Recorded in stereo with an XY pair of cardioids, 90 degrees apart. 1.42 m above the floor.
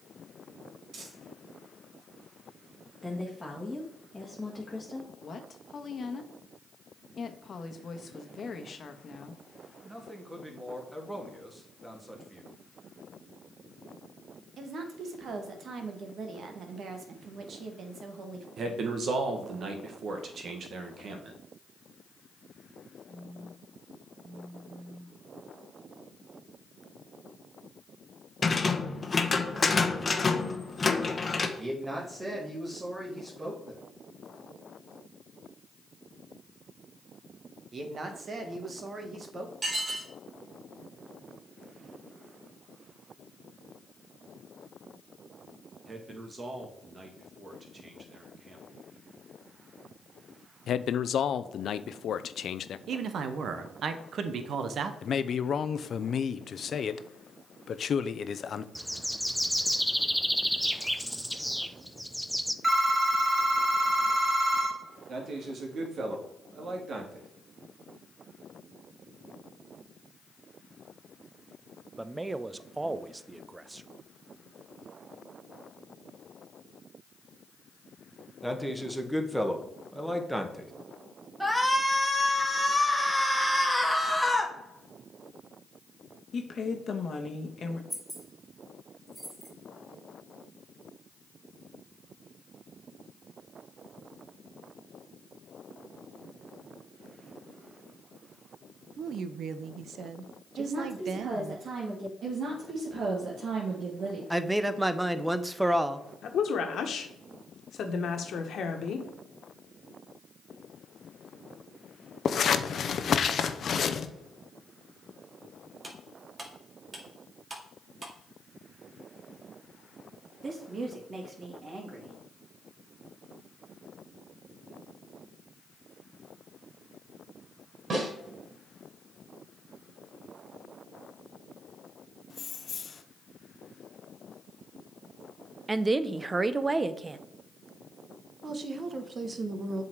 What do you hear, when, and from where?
0.9 s crumpling: 65° right, 3 m
3.0 s a woman speaking: 10° left, 1.6 m
5.2 s a woman speaking: 45° left, 1.2 m
9.8 s a man speaking: 10° right, 1.8 m
14.6 s a woman speaking: 65° right, 1.5 m
18.6 s a man speaking: 65° right, 1.6 m
23.1 s a phone buzzing: 5° right, 3 m
28.4 s a rattle: 30° left, 1.0 m
31.6 s a man speaking: 30° right, 1.9 m
37.7 s a man speaking: 45° right, 1.3 m
39.6 s dishes clattering: 35° right, 2.5 m
45.9 s a man speaking: 40° right, 1.9 m
50.7 s a man speaking: 65° left, 0.5 m
52.9 s a man speaking: 70° right, 0.9 m
55.0 s a man speaking: 55° left, 0.6 m
58.8 s a bird: 5° right, 0.5 m
62.6 s a phone ringing: 35° right, 2.0 m
65.1 s a man speaking: 60° right, 2 m
72.0 s a man speaking: 20° right, 0.6 m
78.4 s a man speaking: 5° right, 1.3 m
81.4 s a shout: 5° right, 1.5 m
86.3 s a woman speaking: 50° left, 1.1 m
87.9 s keys jangling: 10° right, 3 m
99.0 s a woman speaking: 70° right, 0.7 m
100.6 s a woman speaking: 60° right, 2 m
102.2 s a woman speaking: 65° right, 1.7 m
104.3 s a man speaking: 10° right, 0.7 m
106.2 s a woman speaking: 65° left, 1.4 m
112.2 s scissors: 55° left, 0.7 m
115.8 s cutlery clinking: 35° right, 1.9 m
120.4 s a woman speaking: 45° right, 2.5 m
127.9 s a snare drum: 55° right, 3.5 m
132.3 s keys jangling: 45° left, 0.8 m
135.7 s a woman speaking: 30° right, 0.6 m
138.4 s a woman speaking: 45° right, 1.1 m